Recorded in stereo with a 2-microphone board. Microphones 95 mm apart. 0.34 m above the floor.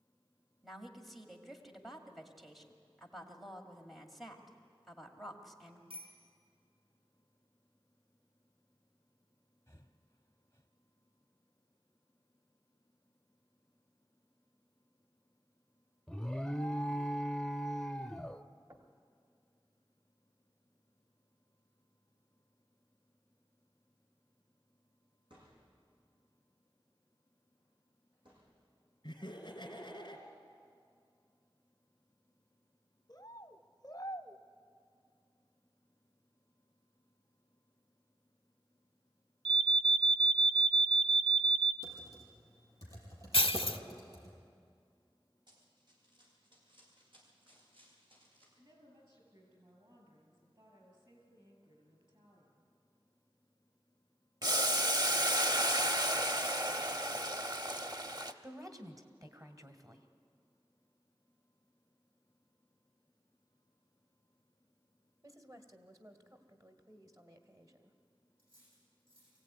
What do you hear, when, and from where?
0.6 s a woman speaking: centre (ahead or behind), 2 m
5.9 s a bicycle bell: 75° right (ahead or behind), 4.5 m
9.7 s breathing: 30° left (ahead or behind), 1.1 m
16.1 s an alarm: 5° left (ahead or behind), 0.6 m
18.7 s knocking: 45° right (ahead or behind), 1.8 m
25.3 s a thud: 55° right (ahead or behind), 9 m
29.0 s laughter: 50° left (ahead or behind), 3 m
33.1 s a bird: 45° left (ahead or behind), 0.9 m
39.5 s an alarm: 60° right (ahead or behind), 1.0 m
41.8 s typing on a keyboard: 40° right (ahead or behind), 5.5 m
43.3 s breaking glass: 80° left, 0.5 m
45.5 s running footsteps: 50° right (ahead or behind), 8 m; by 48.5 s 65° right (ahead or behind), 9 m
48.6 s a woman speaking: 60° right (ahead or behind), 6.5 m
54.4 s boiling: 45° right (ahead or behind), 0.8 m
58.4 s a woman speaking: 40° right (ahead or behind), 2.0 m
65.2 s a woman speaking: 40° right (ahead or behind), 1.8 m
68.4 s cutlery clinking: 60° right (ahead or behind), 9.5 m